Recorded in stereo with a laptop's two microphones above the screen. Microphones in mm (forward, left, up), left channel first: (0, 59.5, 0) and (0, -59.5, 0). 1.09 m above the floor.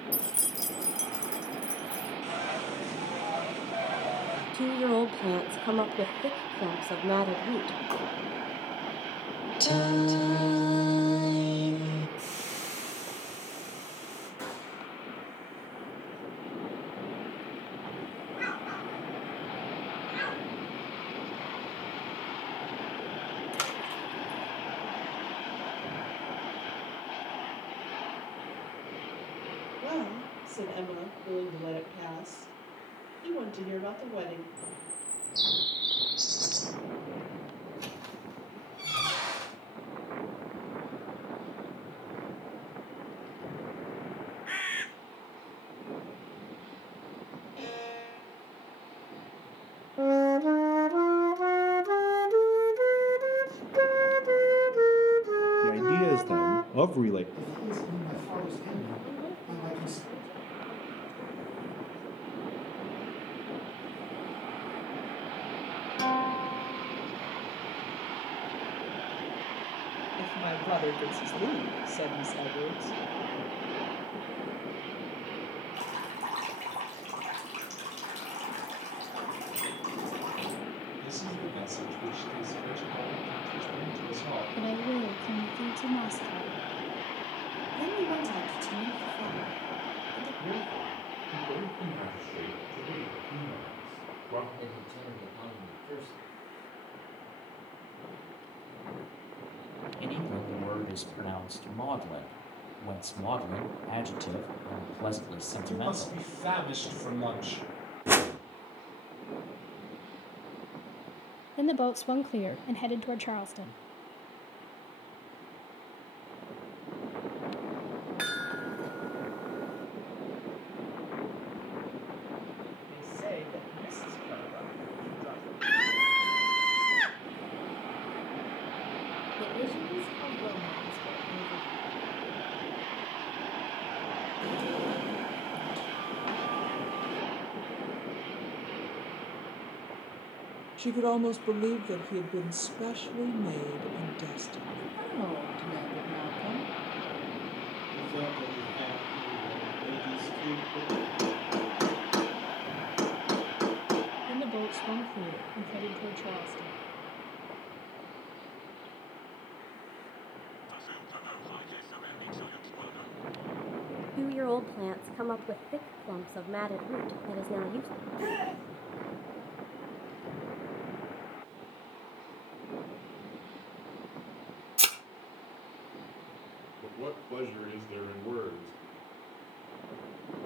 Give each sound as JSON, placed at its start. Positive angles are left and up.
{"t": 0.1, "sound": "keys jangling", "side_deg": 15, "distance_m": 0.6}
{"t": 2.2, "sound": "a bird", "side_deg": -85, "distance_m": 9.0}
{"t": 4.5, "sound": "a woman speaking", "side_deg": -40, "distance_m": 0.9}
{"t": 7.9, "sound": "a clap", "side_deg": -60, "distance_m": 5.5}
{"t": 9.6, "sound": "singing", "side_deg": 45, "distance_m": 1.3}
{"t": 12.2, "sound": "frying", "side_deg": -75, "distance_m": 9.5}
{"t": 14.4, "sound": "a gunshot", "side_deg": 20, "distance_m": 1.9}
{"t": 18.4, "sound": "an explosion", "side_deg": 10, "distance_m": 2.5}
{"t": 23.5, "sound": "a splash", "side_deg": -20, "distance_m": 4.0}
{"t": 29.8, "sound": "a woman speaking", "side_deg": -75, "distance_m": 4.5}
{"t": 34.6, "sound": "a bird", "side_deg": -35, "distance_m": 0.8}
{"t": 37.6, "sound": "a squeak", "side_deg": -30, "distance_m": 4.5}
{"t": 44.5, "sound": "a bird", "side_deg": 15, "distance_m": 2.5}
{"t": 47.6, "sound": "a violin", "side_deg": 60, "distance_m": 2.5}
{"t": 50.0, "sound": "a flute", "side_deg": -30, "distance_m": 0.6}
{"t": 55.6, "sound": "a man speaking", "side_deg": 70, "distance_m": 0.8}
{"t": 57.3, "sound": "a man speaking", "side_deg": -45, "distance_m": 7.5}
{"t": 59.0, "sound": "a woman speaking", "side_deg": 20, "distance_m": 3.0}
{"t": 66.0, "sound": "a guitar", "side_deg": 35, "distance_m": 1.1}
{"t": 70.2, "sound": "a woman speaking", "side_deg": 65, "distance_m": 1.6}
{"t": 75.7, "sound": "dripping", "side_deg": -80, "distance_m": 9.5}
{"t": 79.5, "sound": "a bell", "side_deg": -80, "distance_m": 6.0}
{"t": 81.0, "sound": "a man speaking", "side_deg": -75, "distance_m": 6.5}
{"t": 84.6, "sound": "a woman speaking", "side_deg": 65, "distance_m": 1.5}
{"t": 87.8, "sound": "a woman speaking", "side_deg": -70, "distance_m": 3.5}
{"t": 90.4, "sound": "a man speaking", "side_deg": -80, "distance_m": 5.0}
{"t": 94.6, "sound": "a man speaking", "side_deg": -50, "distance_m": 5.5}
{"t": 100.0, "sound": "a man speaking", "side_deg": 55, "distance_m": 2.0}
{"t": 105.6, "sound": "a man speaking", "side_deg": -55, "distance_m": 7.5}
{"t": 108.1, "sound": "a whoosh", "side_deg": -20, "distance_m": 1.3}
{"t": 111.6, "sound": "a woman speaking", "side_deg": 65, "distance_m": 0.5}
{"t": 118.2, "sound": "a chime", "side_deg": -10, "distance_m": 3.5}
{"t": 122.9, "sound": "a woman speaking", "side_deg": -20, "distance_m": 5.0}
{"t": 125.6, "sound": "a scream", "side_deg": 10, "distance_m": 1.3}
{"t": 129.3, "sound": "a woman speaking", "side_deg": 45, "distance_m": 2.0}
{"t": 134.4, "sound": "a sliding door", "side_deg": -50, "distance_m": 1.9}
{"t": 140.8, "sound": "a woman speaking", "side_deg": -55, "distance_m": 1.1}
{"t": 145.0, "sound": "a woman speaking", "side_deg": -45, "distance_m": 1.5}
{"t": 147.9, "sound": "a man speaking", "side_deg": -50, "distance_m": 8.5}
{"t": 150.9, "sound": "a thud", "side_deg": -25, "distance_m": 4.5}
{"t": 154.3, "sound": "a woman speaking", "side_deg": -55, "distance_m": 1.2}
{"t": 160.7, "sound": "whispering", "side_deg": 40, "distance_m": 1.0}
{"t": 164.2, "sound": "a woman speaking", "side_deg": -15, "distance_m": 0.7}
{"t": 168.0, "sound": "a shout", "side_deg": -55, "distance_m": 4.5}
{"t": 174.8, "sound": "a thud", "side_deg": -55, "distance_m": 1.0}
{"t": 176.8, "sound": "a man speaking", "side_deg": -75, "distance_m": 9.0}